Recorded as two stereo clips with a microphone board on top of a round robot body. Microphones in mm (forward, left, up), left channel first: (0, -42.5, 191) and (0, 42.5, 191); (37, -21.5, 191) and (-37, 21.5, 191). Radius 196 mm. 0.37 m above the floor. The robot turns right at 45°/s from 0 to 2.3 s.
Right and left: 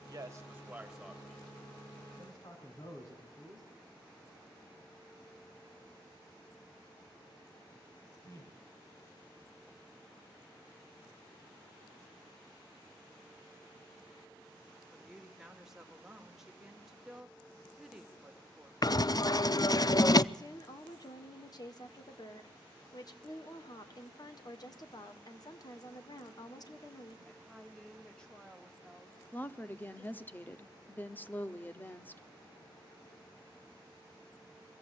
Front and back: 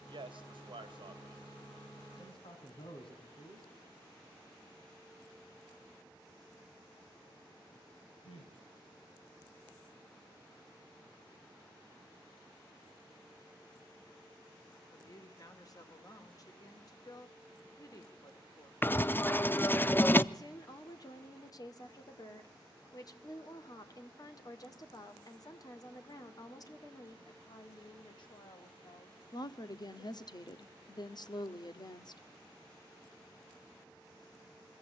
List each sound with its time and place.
0.1 s a man speaking: 135° left, 2.5 m; by 1.8 s 150° right, 2.5 m
2.2 s a man speaking: 50° right, 5 m; by 3.7 s 45° right, 5 m
8.2 s a man speaking: 35° right, 4 m
14.9 s a woman speaking: 5° left, 2 m
18.8 s writing: 90° right, 0.7 m
20.3 s a woman speaking: 65° right, 2 m
27.2 s a woman speaking: 10° right, 2.5 m
29.3 s a woman speaking: 25° right, 1.2 m